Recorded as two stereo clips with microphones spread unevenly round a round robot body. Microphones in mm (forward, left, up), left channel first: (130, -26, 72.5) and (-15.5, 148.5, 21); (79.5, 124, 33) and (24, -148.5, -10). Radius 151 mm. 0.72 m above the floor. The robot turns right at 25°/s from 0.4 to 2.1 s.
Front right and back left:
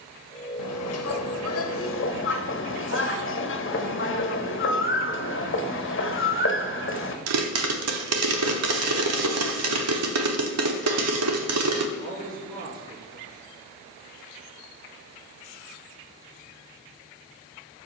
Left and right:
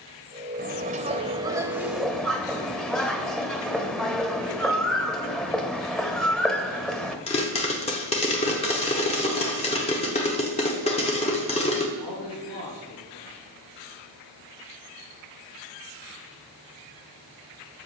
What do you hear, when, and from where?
0.6 s a bird: 50° right, 1.0 m; by 7.2 s 15° right, 1.0 m
7.3 s a pop: 150° left, 0.9 m
12.0 s a man speaking: 100° left, 2.5 m